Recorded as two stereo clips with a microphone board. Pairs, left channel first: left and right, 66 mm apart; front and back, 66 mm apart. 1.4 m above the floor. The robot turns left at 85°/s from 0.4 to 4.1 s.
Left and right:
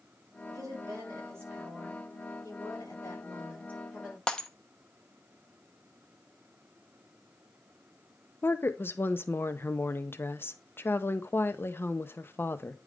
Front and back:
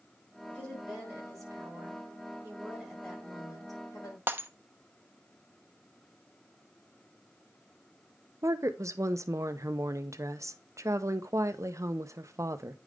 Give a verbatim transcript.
If it had been in his power, he would at that moment have... Margaret was once more in her morning dress, travelling quietly home with her father,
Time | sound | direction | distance
0.5 | a woman speaking | 65° right | 6 m
4.3 | breaking glass | 155° left | 0.8 m
8.4 | a woman speaking | 145° left | 0.7 m